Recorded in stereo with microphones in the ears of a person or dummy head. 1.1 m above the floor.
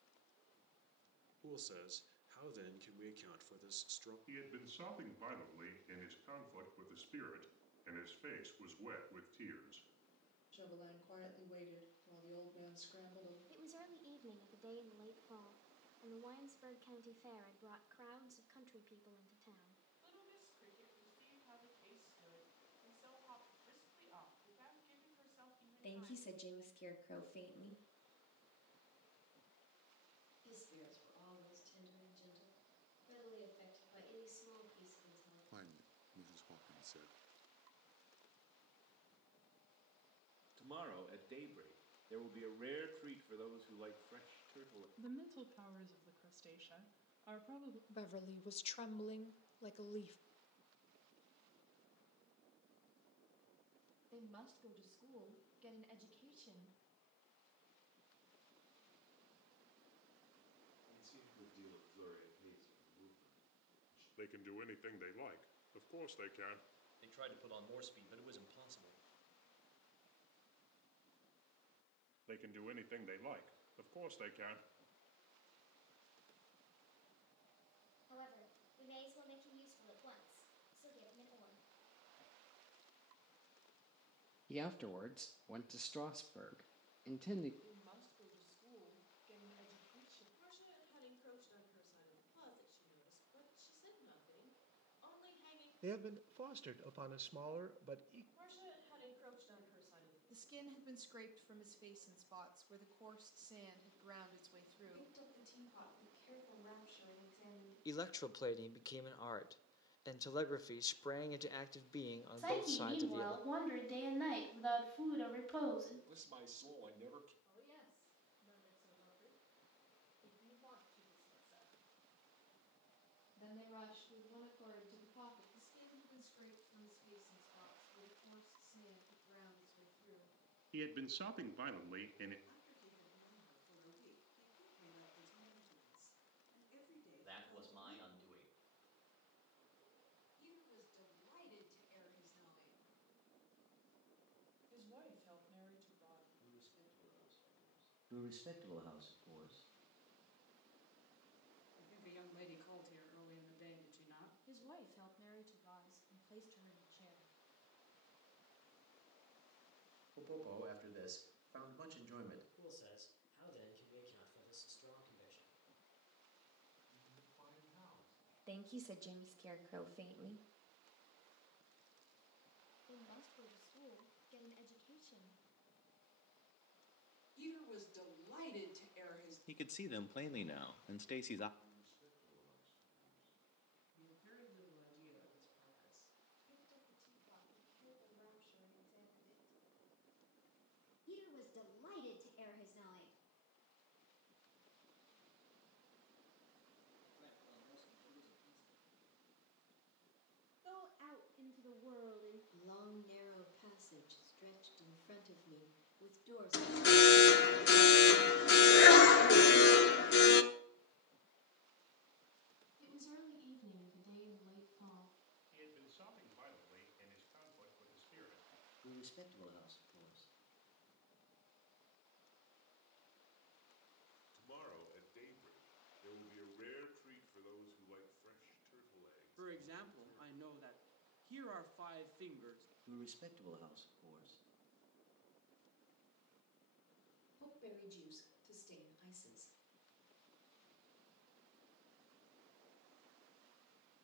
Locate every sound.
1.4 s a man speaking: 55° right (ahead or behind), 1.0 m
4.3 s a man speaking: 35° right (ahead or behind), 3 m
10.5 s a woman speaking: 35° left (ahead or behind), 4.5 m
13.5 s a woman speaking: 20° right (ahead or behind), 1.4 m
20.0 s a woman speaking: 20° right (ahead or behind), 5 m
25.8 s a woman speaking: 45° left (ahead or behind), 2 m
30.4 s a woman speaking: 30° left (ahead or behind), 8 m
35.5 s a man speaking: 55° right (ahead or behind), 0.7 m
40.6 s a man speaking: 25° right (ahead or behind), 2 m
45.0 s a woman speaking: 20° right (ahead or behind), 1.3 m
47.9 s a woman speaking: 35° left (ahead or behind), 0.7 m
54.1 s a woman speaking: 10° right (ahead or behind), 2 m
60.9 s a man speaking: 35° left (ahead or behind), 8.5 m
64.2 s a man speaking: 40° left (ahead or behind), 0.7 m
67.0 s a man speaking: 65° right (ahead or behind), 1.5 m
72.3 s a man speaking: 45° right (ahead or behind), 0.9 m
78.1 s a woman speaking: 30° left (ahead or behind), 4 m
84.5 s a man speaking: centre (ahead or behind), 0.5 m
87.6 s a woman speaking: 15° right (ahead or behind), 3.5 m
90.4 s a woman speaking: 60° left (ahead or behind), 3.5 m
95.8 s a man speaking: 30° right (ahead or behind), 0.6 m
98.3 s a woman speaking: 25° right (ahead or behind), 4.5 m
100.3 s a woman speaking: 20° right (ahead or behind), 1.7 m
104.8 s a woman speaking: 55° left (ahead or behind), 7 m
107.8 s a man speaking: 25° left (ahead or behind), 0.6 m
112.4 s a woman speaking: 5° right (ahead or behind), 6.5 m
116.1 s a man speaking: 40° right (ahead or behind), 2 m
117.5 s a woman speaking: 5° left (ahead or behind), 3 m
123.4 s a woman speaking: 30° left (ahead or behind), 3 m
125.5 s a woman speaking: 70° left (ahead or behind), 5.5 m
130.7 s a man speaking: 55° right (ahead or behind), 1.3 m
132.5 s a woman speaking: 55° left (ahead or behind), 2.5 m
137.2 s a man speaking: 15° right (ahead or behind), 4.5 m
140.4 s a woman speaking: 60° left (ahead or behind), 6 m
144.7 s a woman speaking: 25° right (ahead or behind), 4.5 m
146.4 s a man speaking: 35° left (ahead or behind), 7 m
148.1 s a man speaking: 20° right (ahead or behind), 1.6 m
151.8 s a woman speaking: 60° left (ahead or behind), 2.5 m
154.5 s a woman speaking: 10° left (ahead or behind), 2.5 m
160.2 s a man speaking: 60° right (ahead or behind), 1.8 m
162.6 s a man speaking: 80° left, 5 m
166.9 s a man speaking: 10° left (ahead or behind), 7 m
168.5 s a woman speaking: 20° right (ahead or behind), 1.5 m
172.9 s a woman speaking: 40° left (ahead or behind), 1.6 m
177.4 s a woman speaking: 60° left (ahead or behind), 4 m
179.5 s a man speaking: 35° left (ahead or behind), 0.5 m
181.6 s a man speaking: 5° right (ahead or behind), 4.5 m
183.9 s a woman speaking: 65° left (ahead or behind), 9 m
186.4 s a woman speaking: 45° left (ahead or behind), 6 m
191.1 s a woman speaking: 55° left (ahead or behind), 1.4 m
197.0 s a man speaking: 80° left, 8 m
200.6 s a woman speaking: 35° right (ahead or behind), 1.7 m
202.5 s a woman speaking: 50° left (ahead or behind), 2.5 m
206.5 s an alarm: 55° left (ahead or behind), 0.7 m
212.8 s a woman speaking: 75° left (ahead or behind), 7 m
215.5 s a man speaking: 30° right (ahead or behind), 3.5 m
218.8 s a man speaking: 40° left (ahead or behind), 1.9 m
224.3 s a man speaking: 60° left (ahead or behind), 2.5 m
229.4 s a man speaking: 75° right (ahead or behind), 1.2 m
232.9 s a man speaking: 45° right (ahead or behind), 1.2 m
237.4 s a woman speaking: 50° left (ahead or behind), 4.5 m